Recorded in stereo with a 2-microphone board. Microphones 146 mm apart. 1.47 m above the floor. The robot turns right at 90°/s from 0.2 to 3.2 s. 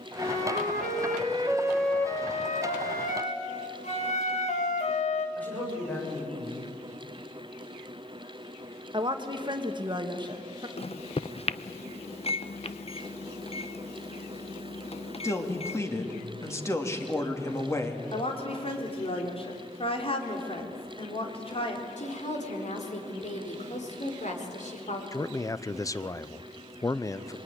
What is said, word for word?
I should hope to be back in the evening. I want to be friends with you, Alyosha. Still he pleaded, but still she ordered him away. I want to be friends with you, Alyosha, for I have no friends, and want to try it. He held her now sleeping baby close to her breast as she followed. Shortly after this arrival, four men from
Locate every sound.
0.2 s a flute: 145° right, 2.5 m; by 5.3 s 125° left, 2.5 m
5.4 s a man speaking: 10° left (ahead or behind), 7 m
8.9 s a woman speaking: 35° right (ahead or behind), 1.8 m
10.8 s a microwave: 45° left (ahead or behind), 0.6 m
15.2 s a man speaking: 20° left (ahead or behind), 3 m
18.1 s a woman speaking: 45° left (ahead or behind), 3.5 m
22.0 s a woman speaking: 60° left (ahead or behind), 4.5 m
25.1 s a man speaking: 25° left (ahead or behind), 0.6 m